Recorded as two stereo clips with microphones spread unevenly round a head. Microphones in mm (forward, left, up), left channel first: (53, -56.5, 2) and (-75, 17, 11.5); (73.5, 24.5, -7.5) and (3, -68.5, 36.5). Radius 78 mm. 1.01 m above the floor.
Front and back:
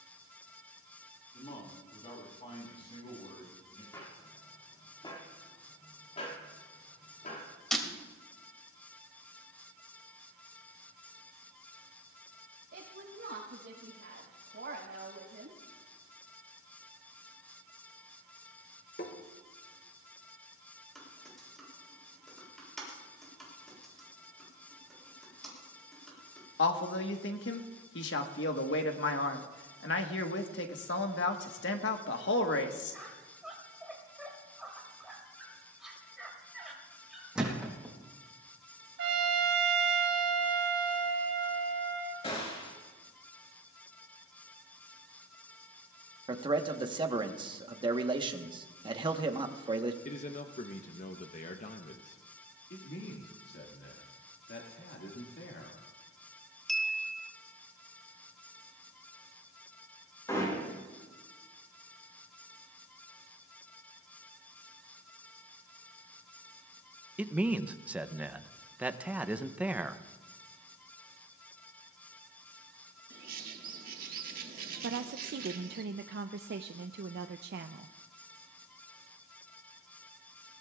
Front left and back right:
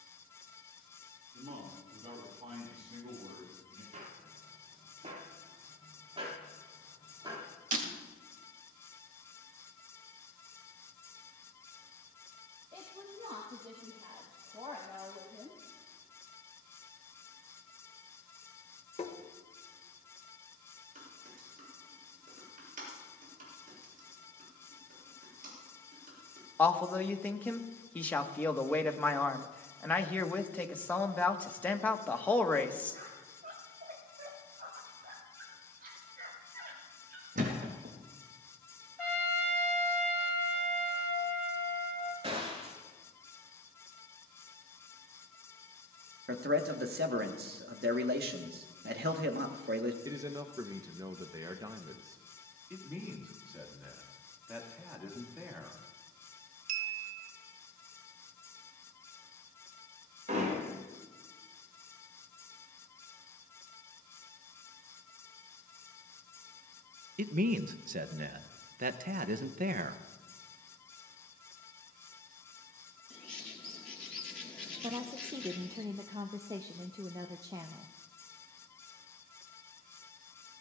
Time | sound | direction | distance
1.3 | a man speaking | 85° right | 8 m
3.9 | footsteps | 105° right | 6.5 m
7.7 | breaking glass | 120° right | 2.5 m
12.7 | a woman speaking | 165° left | 5.5 m
19.0 | tapping | 5° left | 1.9 m
20.9 | typing on a keyboard | 120° right | 7.5 m
26.6 | a man speaking | 20° right | 1.4 m
32.9 | a squeak | 125° right | 3 m
37.4 | a thud | 125° right | 4 m
39.0 | a trumpet | 145° left | 5.5 m
42.2 | a gunshot | 85° right | 4 m
46.3 | a man speaking | 150° right | 1.2 m
50.0 | a man speaking | 50° right | 0.9 m
52.7 | a man speaking | 40° right | 1.9 m
56.7 | a clink | 120° right | 0.8 m
60.3 | hammering | 100° right | 7 m
67.2 | a man speaking | 130° right | 0.6 m
73.1 | a bird | 120° left | 1.4 m
74.8 | a woman speaking | 160° left | 0.5 m